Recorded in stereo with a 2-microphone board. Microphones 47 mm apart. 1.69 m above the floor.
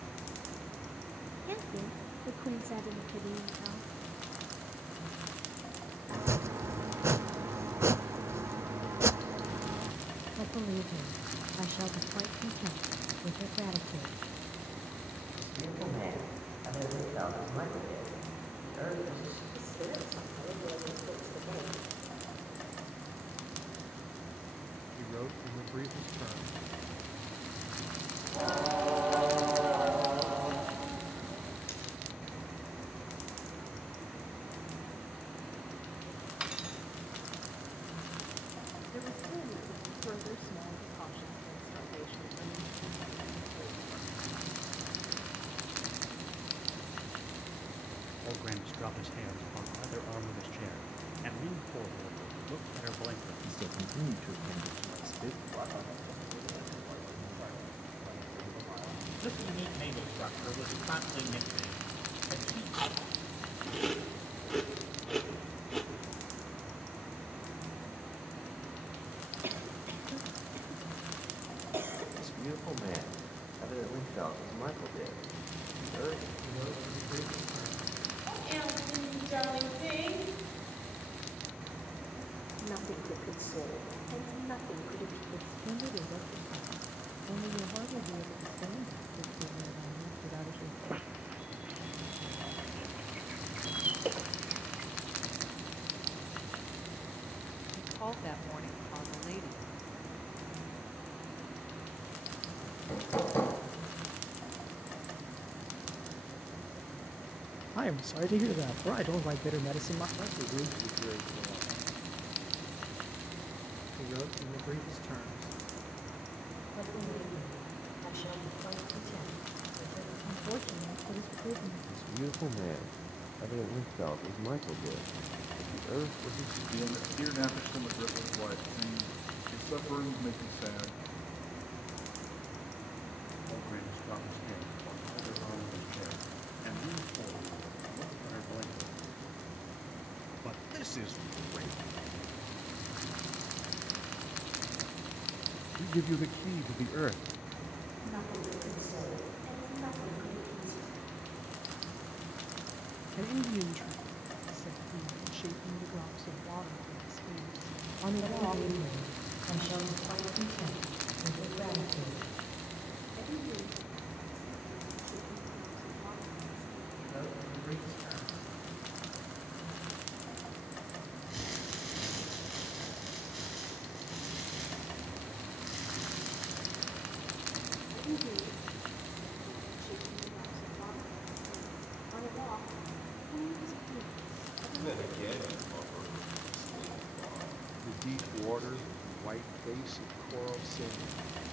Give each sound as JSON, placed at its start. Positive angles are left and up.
{"t": 1.4, "sound": "a woman speaking", "side_deg": -55, "distance_m": 1.2}
{"t": 6.1, "sound": "chopping", "side_deg": -65, "distance_m": 0.5}
{"t": 10.4, "sound": "a woman speaking", "side_deg": -45, "distance_m": 1.1}
{"t": 15.3, "sound": "a man speaking", "side_deg": -35, "distance_m": 9.5}
{"t": 19.5, "sound": "a woman speaking", "side_deg": -70, "distance_m": 6.5}
{"t": 25.0, "sound": "a man speaking", "side_deg": -35, "distance_m": 0.7}
{"t": 28.2, "sound": "singing", "side_deg": -20, "distance_m": 0.9}
{"t": 31.7, "sound": "scissors", "side_deg": 65, "distance_m": 5.0}
{"t": 36.4, "sound": "cutlery clinking", "side_deg": -15, "distance_m": 0.8}
{"t": 38.9, "sound": "a woman speaking", "side_deg": 35, "distance_m": 2.5}
{"t": 48.2, "sound": "a man speaking", "side_deg": -5, "distance_m": 1.3}
{"t": 53.4, "sound": "a man speaking", "side_deg": -20, "distance_m": 1.4}
{"t": 55.4, "sound": "a man speaking", "side_deg": -80, "distance_m": 5.5}
{"t": 59.2, "sound": "a man speaking", "side_deg": 35, "distance_m": 4.0}
{"t": 62.7, "sound": "chewing", "side_deg": 10, "distance_m": 2.5}
{"t": 69.4, "sound": "a cough", "side_deg": -55, "distance_m": 3.0}
{"t": 72.2, "sound": "a man speaking", "side_deg": 10, "distance_m": 3.0}
{"t": 76.4, "sound": "a man speaking", "side_deg": -85, "distance_m": 4.5}
{"t": 78.2, "sound": "a woman speaking", "side_deg": 0, "distance_m": 9.5}
{"t": 82.6, "sound": "a woman speaking", "side_deg": 50, "distance_m": 5.5}
{"t": 85.3, "sound": "a woman speaking", "side_deg": -35, "distance_m": 0.8}
{"t": 90.8, "sound": "a squeak", "side_deg": -25, "distance_m": 0.6}
{"t": 97.8, "sound": "a woman speaking", "side_deg": 30, "distance_m": 0.9}
{"t": 102.6, "sound": "hammering", "side_deg": 55, "distance_m": 2.5}
{"t": 107.8, "sound": "a man speaking", "side_deg": 10, "distance_m": 0.6}
{"t": 110.2, "sound": "a man speaking", "side_deg": 5, "distance_m": 1.5}
{"t": 114.0, "sound": "a man speaking", "side_deg": 0, "distance_m": 1.4}
{"t": 116.8, "sound": "a woman speaking", "side_deg": 75, "distance_m": 8.0}
{"t": 120.2, "sound": "a woman speaking", "side_deg": 45, "distance_m": 1.6}
{"t": 121.9, "sound": "a man speaking", "side_deg": 30, "distance_m": 0.6}
{"t": 126.7, "sound": "a man speaking", "side_deg": 50, "distance_m": 2.5}
{"t": 133.5, "sound": "a man speaking", "side_deg": 70, "distance_m": 4.0}
{"t": 140.4, "sound": "a man speaking", "side_deg": -5, "distance_m": 1.0}
{"t": 145.8, "sound": "a man speaking", "side_deg": 65, "distance_m": 0.6}
{"t": 148.0, "sound": "a woman speaking", "side_deg": -40, "distance_m": 8.5}
{"t": 153.2, "sound": "a woman speaking", "side_deg": -10, "distance_m": 1.2}
{"t": 158.2, "sound": "a woman speaking", "side_deg": 50, "distance_m": 7.5}
{"t": 163.2, "sound": "a woman speaking", "side_deg": -75, "distance_m": 4.5}
{"t": 167.0, "sound": "a man speaking", "side_deg": 10, "distance_m": 8.5}
{"t": 171.3, "sound": "crumpling", "side_deg": 0, "distance_m": 8.5}
{"t": 177.9, "sound": "a woman speaking", "side_deg": 80, "distance_m": 4.5}
{"t": 184.7, "sound": "a man speaking", "side_deg": 30, "distance_m": 8.5}
{"t": 187.8, "sound": "a man speaking", "side_deg": 5, "distance_m": 1.3}